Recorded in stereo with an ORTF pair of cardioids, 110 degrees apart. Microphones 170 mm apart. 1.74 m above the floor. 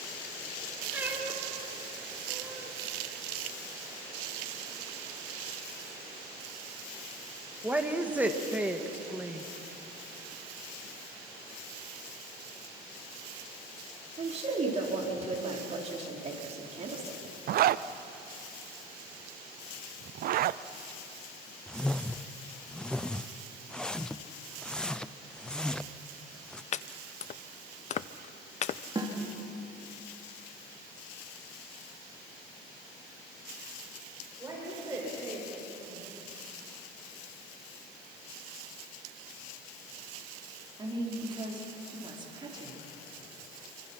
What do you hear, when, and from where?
0.9 s a cat meowing: 10° right, 3.5 m
7.6 s a woman speaking: 10° right, 2.5 m
14.2 s a woman speaking: 35° right, 4.5 m
17.5 s a zipper: 55° right, 0.6 m
21.7 s a whoosh: 5° left, 0.7 m
26.7 s chopping: 40° left, 0.7 m
28.9 s a snare drum: 25° right, 3.5 m
34.4 s a woman speaking: 20° right, 7.5 m
40.8 s a woman speaking: 25° right, 5.5 m